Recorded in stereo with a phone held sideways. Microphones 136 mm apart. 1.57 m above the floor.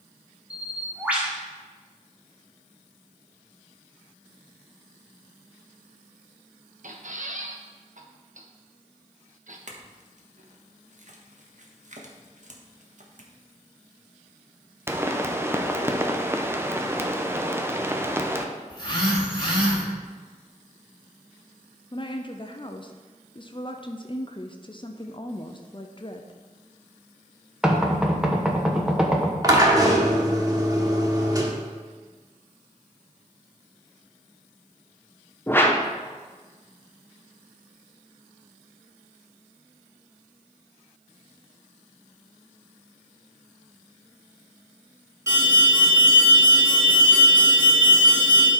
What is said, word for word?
When I entered the house, this reluctance increased to something almost like dread.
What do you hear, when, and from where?
0.5 s a bird: 10° right (ahead or behind), 1.8 m
6.8 s a squeak: 65° right (ahead or behind), 1.1 m
9.7 s a clink: 65° right (ahead or behind), 1.2 m
14.9 s a pop: 20° right (ahead or behind), 0.7 m
18.7 s a phone buzzing: 35° left (ahead or behind), 1.9 m
21.9 s a woman speaking: 40° left (ahead or behind), 0.6 m
27.6 s knocking: 5° right (ahead or behind), 1.0 m
29.4 s a drill: 25° right (ahead or behind), 1.4 m
35.5 s a whoosh: 15° left (ahead or behind), 1.0 m
45.3 s an alarm: 20° right (ahead or behind), 3.5 m